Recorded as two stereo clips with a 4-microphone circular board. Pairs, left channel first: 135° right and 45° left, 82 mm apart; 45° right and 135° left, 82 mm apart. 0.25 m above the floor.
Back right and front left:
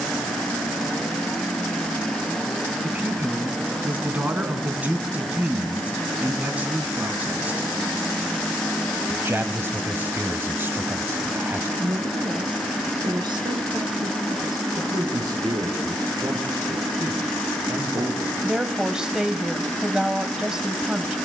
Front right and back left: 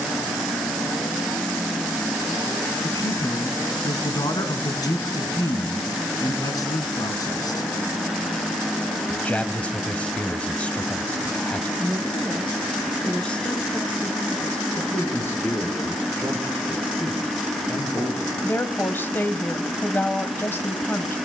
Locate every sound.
2.8 s a man speaking: 20° right, 2 m
9.1 s a man speaking: 15° left, 1.1 m
11.8 s a woman speaking: 30° left, 3 m
14.7 s a man speaking: 15° left, 5.5 m
18.4 s a woman speaking: 25° right, 1.1 m